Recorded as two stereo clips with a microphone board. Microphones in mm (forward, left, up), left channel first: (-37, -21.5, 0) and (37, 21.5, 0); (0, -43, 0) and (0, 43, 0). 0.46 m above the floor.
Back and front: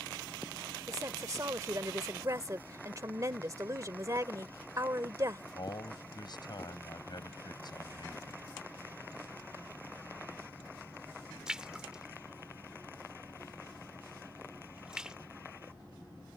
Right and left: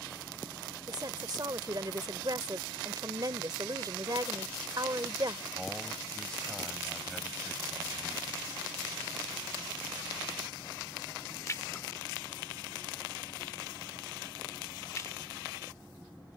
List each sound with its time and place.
0.9 s a woman speaking: 70° left
5.5 s a man speaking: 175° right
11.5 s a splash: 50° right